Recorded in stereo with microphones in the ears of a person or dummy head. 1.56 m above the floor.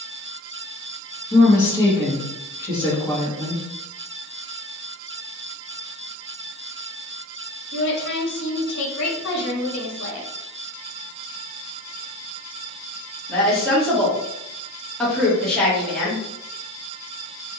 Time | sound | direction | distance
1.3 | a woman speaking | 15° left (ahead or behind) | 1.8 m
7.7 | a woman speaking | 65° left (ahead or behind) | 1.3 m
13.3 | a woman speaking | 5° left (ahead or behind) | 1.6 m